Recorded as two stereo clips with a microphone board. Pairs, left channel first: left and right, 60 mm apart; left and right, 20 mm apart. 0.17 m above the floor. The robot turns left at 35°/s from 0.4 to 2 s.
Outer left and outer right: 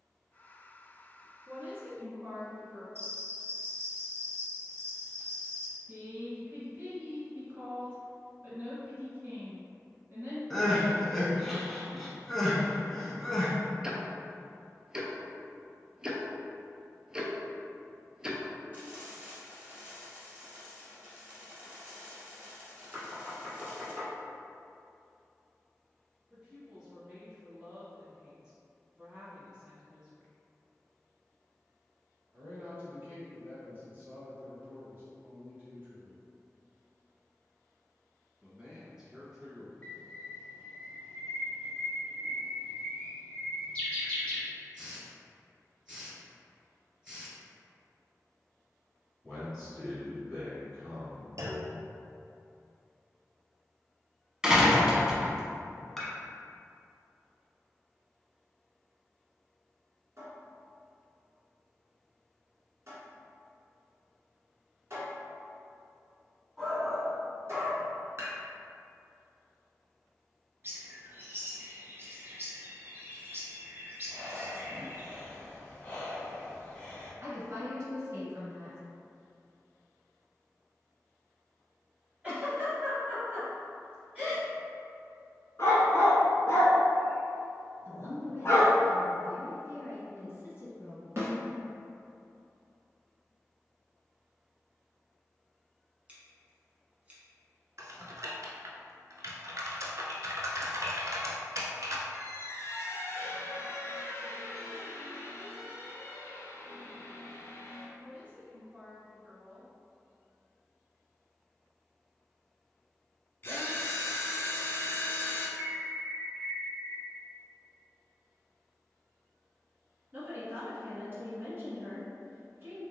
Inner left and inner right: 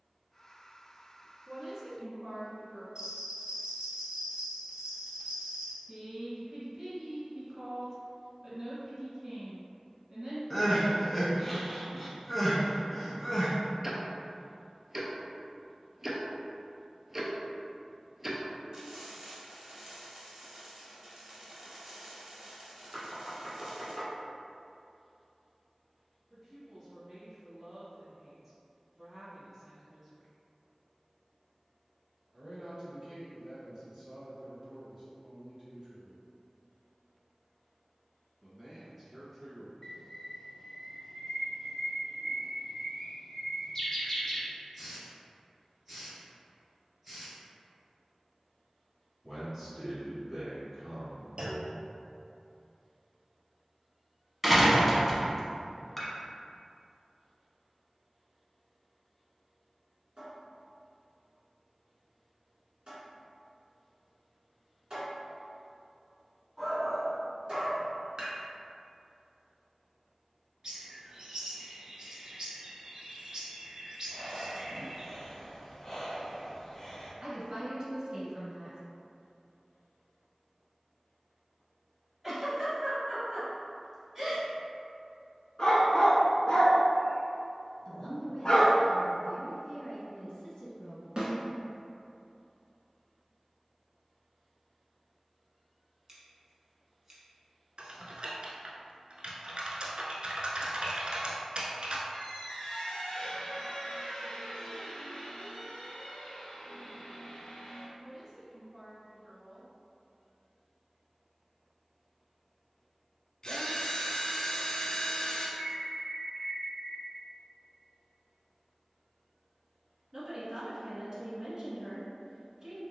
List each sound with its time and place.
1.5 s a woman speaking: 30° right (ahead or behind), 1.6 m; by 2.9 s 40° right (ahead or behind), 1.6 m
3.0 s a bell: 50° right (ahead or behind), 0.9 m
5.9 s a woman speaking: 35° right (ahead or behind), 1.8 m
10.5 s crying: 5° left (ahead or behind), 0.9 m
13.8 s ticking: 15° right (ahead or behind), 0.5 m
18.7 s frying: 30° right (ahead or behind), 1.5 m
22.9 s knocking: 15° right (ahead or behind), 1.6 m
26.3 s a woman speaking: 15° right (ahead or behind), 1.0 m
32.3 s a man speaking: 30° right (ahead or behind), 1.9 m
38.4 s a man speaking: 10° right (ahead or behind), 1.2 m
39.8 s a bird: 15° left (ahead or behind), 1.6 m
44.7 s a hiss: 10° right (ahead or behind), 1.8 m
49.2 s a man speaking: centre (ahead or behind), 1.8 m
51.4 s a clunk: 65° right (ahead or behind), 0.9 m
54.4 s a door slam: 10° right (ahead or behind), 0.7 m
56.0 s dishes clattering: 5° left (ahead or behind), 0.9 m
60.2 s a cupboard door: 45° right (ahead or behind), 1.8 m
66.6 s a shout: 5° right (ahead or behind), 1.2 m
68.2 s dishes clattering: 45° right (ahead or behind), 1.0 m
70.6 s a bird: 40° right (ahead or behind), 0.8 m
74.0 s breathing: 20° left (ahead or behind), 1.7 m
77.2 s a woman speaking: 50° right (ahead or behind), 1.6 m
82.2 s a giggle: 25° right (ahead or behind), 1.7 m
85.6 s a dog barking: 50° left (ahead or behind), 0.7 m
87.8 s a woman speaking: 45° left (ahead or behind), 1.9 m
91.2 s a snare drum: 45° right (ahead or behind), 1.4 m
96.1 s scissors: 20° right (ahead or behind), 1.1 m
97.8 s typing on a keyboard: 60° right (ahead or behind), 0.5 m
102.1 s a squeak: 45° left (ahead or behind), 0.8 m
108.0 s a woman speaking: 25° right (ahead or behind), 1.8 m
113.4 s a drill: 40° left (ahead or behind), 0.6 m
115.6 s an alarm: 30° right (ahead or behind), 1.5 m
120.1 s a woman speaking: 35° right (ahead or behind), 1.5 m